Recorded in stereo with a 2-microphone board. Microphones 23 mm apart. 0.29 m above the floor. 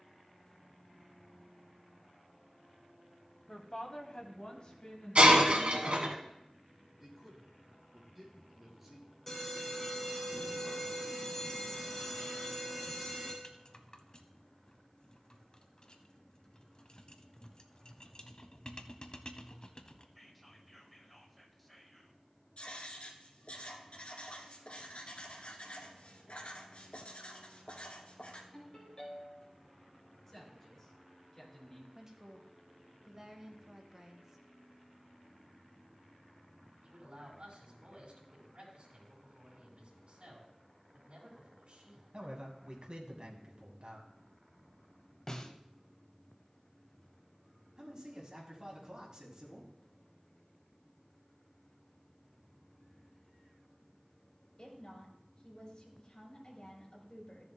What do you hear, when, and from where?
3.5 s a woman speaking: 20° left (ahead or behind), 1.2 m; by 6.2 s 60° left (ahead or behind), 3 m
5.2 s breaking glass: 65° right (ahead or behind), 1.4 m
7.0 s a man speaking: 10° right (ahead or behind), 4.5 m
9.3 s an alarm: 10° left (ahead or behind), 2.0 m
13.4 s a rattle: 40° left (ahead or behind), 0.7 m
20.1 s whispering: 5° left (ahead or behind), 1.1 m
22.6 s writing: 65° left (ahead or behind), 1.4 m
28.5 s a ringtone: 30° left (ahead or behind), 3.5 m
30.3 s a man speaking: 15° left (ahead or behind), 4.5 m
31.9 s a woman speaking: 20° right (ahead or behind), 1.3 m
36.8 s a man speaking: 65° right (ahead or behind), 3.5 m
42.1 s a man speaking: 60° right (ahead or behind), 1.8 m
45.3 s a snare drum: 30° left (ahead or behind), 0.8 m
47.8 s a man speaking: 40° right (ahead or behind), 2.5 m
54.6 s a woman speaking: 45° left (ahead or behind), 4 m